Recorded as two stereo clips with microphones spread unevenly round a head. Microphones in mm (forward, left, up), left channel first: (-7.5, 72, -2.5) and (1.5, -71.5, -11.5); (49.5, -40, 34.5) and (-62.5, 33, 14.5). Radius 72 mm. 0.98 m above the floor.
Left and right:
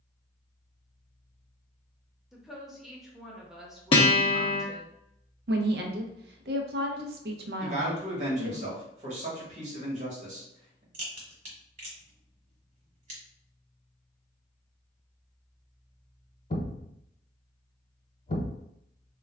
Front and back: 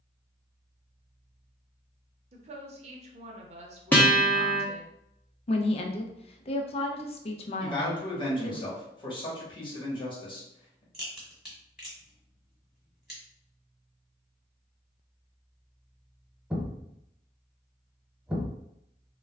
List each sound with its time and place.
2.3 s a woman speaking: 175° right, 0.8 m
3.9 s a guitar: 40° left, 0.6 m
5.5 s a woman speaking: 80° right, 0.5 m
7.6 s a man speaking: 85° right, 1.2 m
10.9 s a crack: 120° right, 1.3 m
16.5 s a thud: 60° left, 1.1 m